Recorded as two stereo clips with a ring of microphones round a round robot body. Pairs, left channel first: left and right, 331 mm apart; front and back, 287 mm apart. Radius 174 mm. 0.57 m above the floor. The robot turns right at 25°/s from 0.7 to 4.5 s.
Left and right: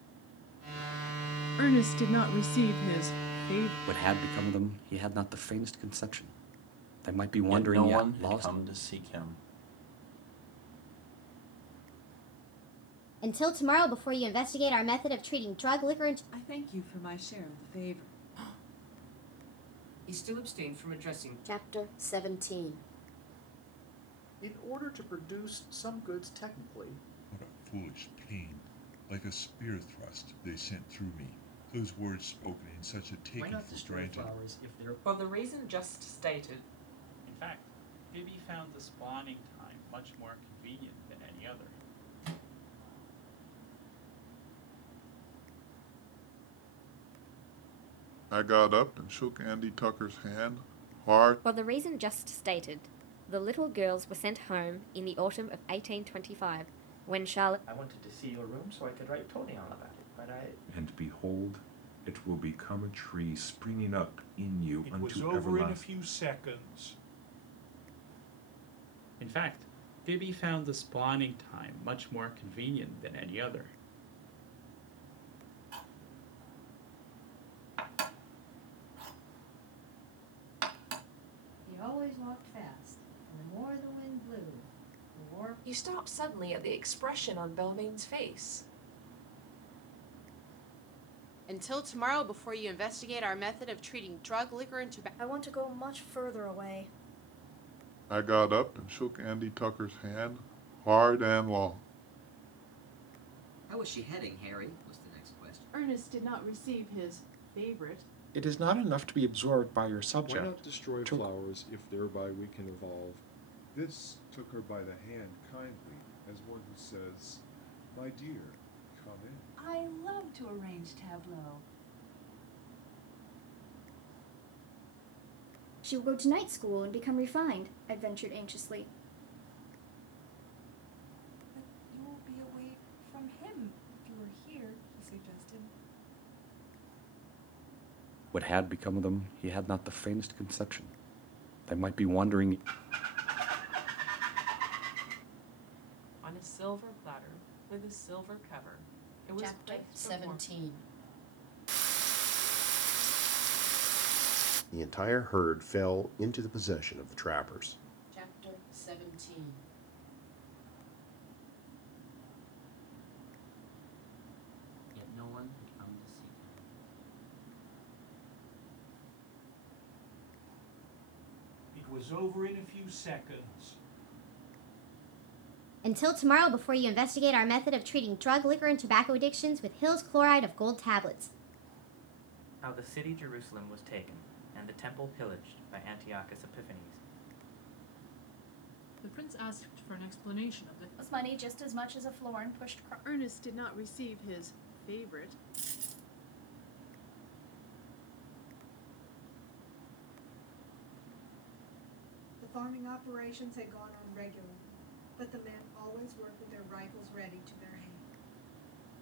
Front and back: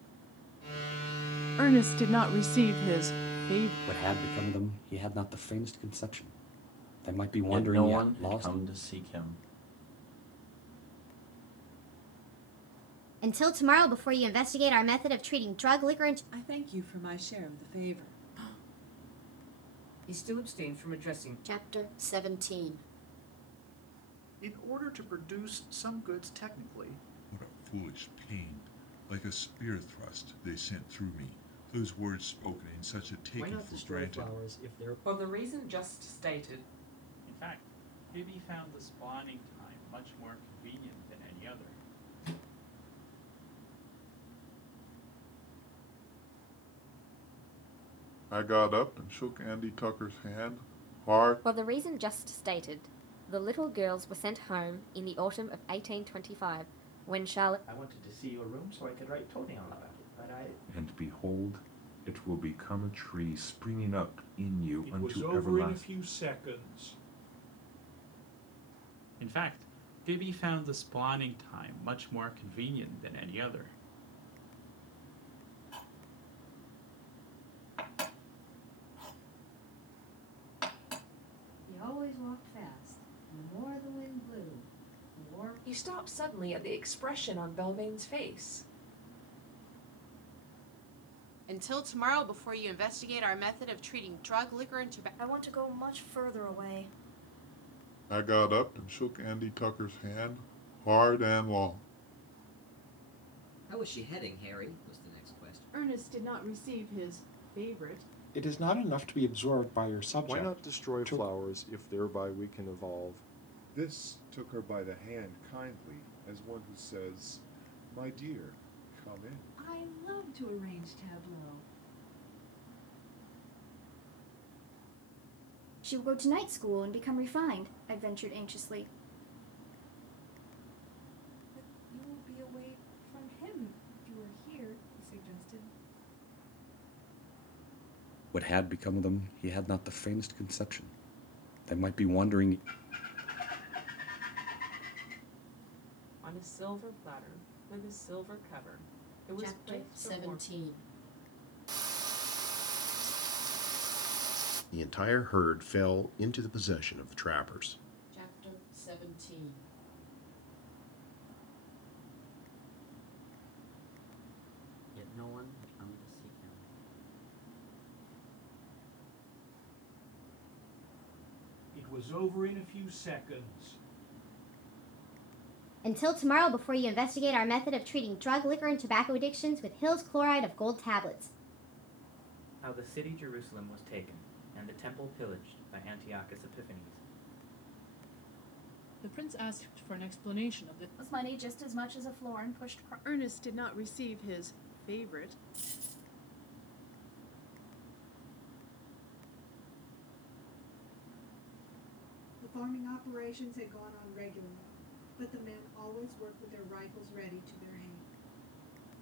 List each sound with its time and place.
1.6 s a woman speaking: 70° left, 1.0 m; by 3.8 s 125° left, 1.0 m
3.9 s a man speaking: 80° right, 1.1 m; by 8.5 s 65° right, 1.1 m
7.5 s a man speaking: 90° right, 2 m
13.2 s a woman speaking: 160° left, 0.8 m
16.3 s a woman speaking: 140° left, 1.9 m
18.4 s a gasp: 125° right, 2.5 m
20.1 s a man speaking: 75° right, 6.5 m
21.4 s a woman speaking: 170° left, 1.9 m
24.4 s a man speaking: 165° left, 2 m
27.3 s a man speaking: 35° left, 1.1 m
33.4 s a man speaking: 85° right, 6.5 m
35.0 s a woman speaking: 125° right, 3 m
37.3 s a man speaking: 80° right, 3.5 m
42.2 s a microwave: 60° right, 4 m
48.3 s a man speaking: 80° right, 0.8 m
51.5 s a woman speaking: 125° right, 0.8 m
57.7 s a man speaking: 80° right, 3 m
60.7 s a man speaking: 95° right, 1.6 m
64.8 s a man speaking: 105° right, 2.5 m
69.2 s a man speaking: 145° right, 1.7 m
75.7 s cutlery clinking: 90° right, 4 m
81.7 s a woman speaking: 80° right, 5.5 m
85.7 s a woman speaking: 85° right, 3 m
91.5 s a woman speaking: straight behind, 1.3 m
95.2 s a woman speaking: straight behind, 2.5 m
98.1 s a man speaking: 10° right, 1.0 m
103.7 s a man speaking: 60° right, 7 m
105.7 s a woman speaking: 115° right, 1.5 m
108.3 s a man speaking: 55° right, 1.1 m
110.3 s a man speaking: 70° left, 1.1 m
113.7 s a man speaking: 135° left, 1.3 m
119.6 s a woman speaking: 60° right, 4.5 m
125.8 s a woman speaking: 140° right, 1.1 m
131.6 s a woman speaking: 85° right, 3.5 m
138.3 s a man speaking: 10° right, 0.6 m
142.7 s a squeak: 55° right, 0.6 m
146.2 s a woman speaking: 100° right, 3 m
149.4 s a woman speaking: 60° right, 4 m
151.7 s frying: 115° right, 0.6 m
154.7 s a man speaking: 10° left, 0.9 m
158.1 s a woman speaking: 70° right, 3 m
164.9 s a man speaking: 80° right, 7 m
171.7 s a man speaking: 90° right, 5.5 m
175.8 s a woman speaking: 85° right, 0.8 m
182.6 s a man speaking: 110° right, 2.5 m
189.0 s a woman speaking: 60° left, 1.1 m
191.0 s a woman speaking: 85° right, 4.5 m
193.1 s a woman speaking: 45° left, 0.9 m
195.5 s a dropped coin: 105° right, 3 m
202.4 s a woman speaking: 70° right, 7 m